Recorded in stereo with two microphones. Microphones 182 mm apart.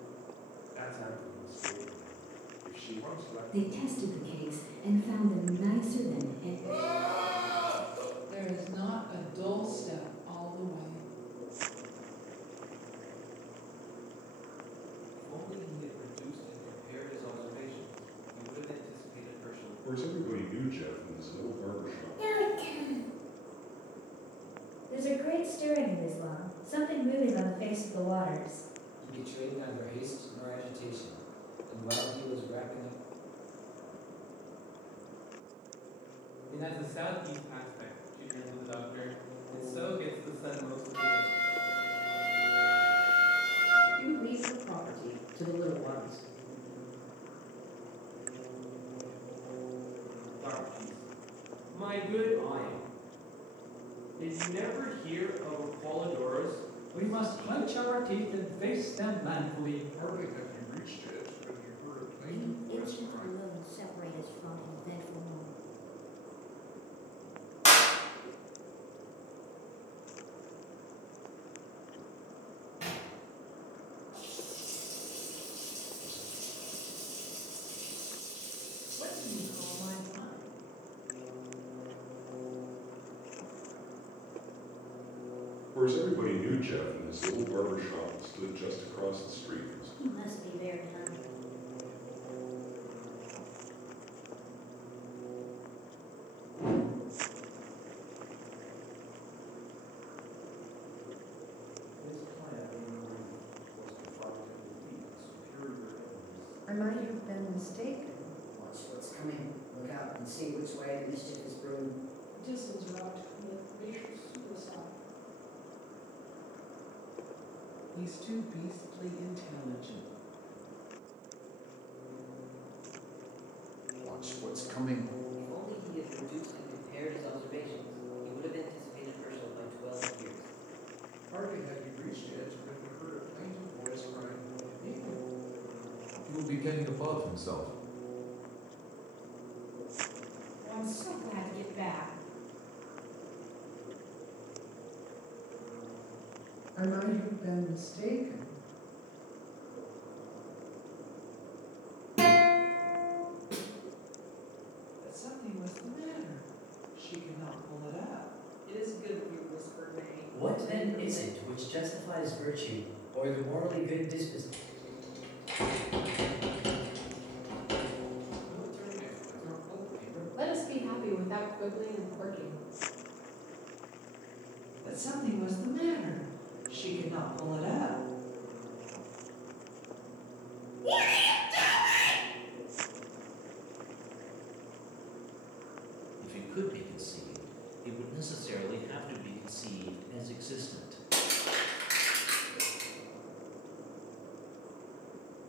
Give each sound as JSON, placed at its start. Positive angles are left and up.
{"t": 0.7, "sound": "a man speaking", "side_deg": 35, "distance_m": 0.9}
{"t": 3.5, "sound": "a woman speaking", "side_deg": -65, "distance_m": 0.9}
{"t": 6.6, "sound": "crying", "side_deg": -50, "distance_m": 1.6}
{"t": 8.3, "sound": "a woman speaking", "side_deg": -55, "distance_m": 1.0}
{"t": 15.2, "sound": "a man speaking", "side_deg": 20, "distance_m": 1.3}
{"t": 19.8, "sound": "a man speaking", "side_deg": 60, "distance_m": 0.9}
{"t": 22.2, "sound": "a child speaking", "side_deg": 35, "distance_m": 1.0}
{"t": 24.9, "sound": "a woman speaking", "side_deg": 55, "distance_m": 0.8}
{"t": 29.0, "sound": "a man speaking", "side_deg": 35, "distance_m": 1.0}
{"t": 31.9, "sound": "cutlery clinking", "side_deg": 10, "distance_m": 0.8}
{"t": 36.5, "sound": "a man speaking", "side_deg": 15, "distance_m": 0.8}
{"t": 40.9, "sound": "a flute", "side_deg": 0, "distance_m": 0.8}
{"t": 44.0, "sound": "a woman speaking", "side_deg": 55, "distance_m": 0.5}
{"t": 50.4, "sound": "a man speaking", "side_deg": -40, "distance_m": 0.7}
{"t": 56.9, "sound": "a man speaking", "side_deg": -35, "distance_m": 1.7}
{"t": 60.0, "sound": "a man speaking", "side_deg": 50, "distance_m": 0.6}
{"t": 62.3, "sound": "a woman speaking", "side_deg": 70, "distance_m": 0.5}
{"t": 67.7, "sound": "a clap", "side_deg": 35, "distance_m": 0.6}
{"t": 72.8, "sound": "knocking", "side_deg": -35, "distance_m": 0.7}
{"t": 74.1, "sound": "a running tap", "side_deg": -40, "distance_m": 0.9}
{"t": 79.0, "sound": "a woman speaking", "side_deg": -45, "distance_m": 0.7}
{"t": 85.8, "sound": "a man speaking", "side_deg": -10, "distance_m": 0.8}
{"t": 90.0, "sound": "a woman speaking", "side_deg": 30, "distance_m": 0.6}
{"t": 96.6, "sound": "a whoosh", "side_deg": 5, "distance_m": 1.0}
{"t": 102.0, "sound": "a man speaking", "side_deg": -70, "distance_m": 1.1}
{"t": 106.7, "sound": "a woman speaking", "side_deg": 5, "distance_m": 0.7}
{"t": 108.6, "sound": "a man speaking", "side_deg": 15, "distance_m": 1.0}
{"t": 112.3, "sound": "a woman speaking", "side_deg": -45, "distance_m": 1.5}
{"t": 117.9, "sound": "a woman speaking", "side_deg": 75, "distance_m": 0.8}
{"t": 124.0, "sound": "a man speaking", "side_deg": -5, "distance_m": 0.6}
{"t": 125.4, "sound": "a man speaking", "side_deg": 45, "distance_m": 1.0}
{"t": 131.3, "sound": "a man speaking", "side_deg": -50, "distance_m": 1.0}
{"t": 136.3, "sound": "a man speaking", "side_deg": -20, "distance_m": 0.6}
{"t": 140.6, "sound": "a woman speaking", "side_deg": -45, "distance_m": 1.8}
{"t": 146.8, "sound": "a woman speaking", "side_deg": 55, "distance_m": 0.8}
{"t": 152.2, "sound": "a guitar", "side_deg": -35, "distance_m": 0.6}
{"t": 153.5, "sound": "a snare drum", "side_deg": -70, "distance_m": 0.7}
{"t": 155.0, "sound": "a woman speaking", "side_deg": 15, "distance_m": 1.2}
{"t": 158.7, "sound": "a woman speaking", "side_deg": -45, "distance_m": 0.9}
{"t": 160.3, "sound": "a man speaking", "side_deg": -45, "distance_m": 1.4}
{"t": 164.5, "sound": "a rattle", "side_deg": 35, "distance_m": 1.0}
{"t": 168.5, "sound": "a man speaking", "side_deg": -5, "distance_m": 1.5}
{"t": 170.3, "sound": "a woman speaking", "side_deg": -15, "distance_m": 1.7}
{"t": 174.8, "sound": "a woman speaking", "side_deg": -30, "distance_m": 0.8}
{"t": 180.8, "sound": "a shout", "side_deg": 30, "distance_m": 1.1}
{"t": 186.2, "sound": "a man speaking", "side_deg": -50, "distance_m": 0.6}
{"t": 191.1, "sound": "crushing", "side_deg": -60, "distance_m": 0.8}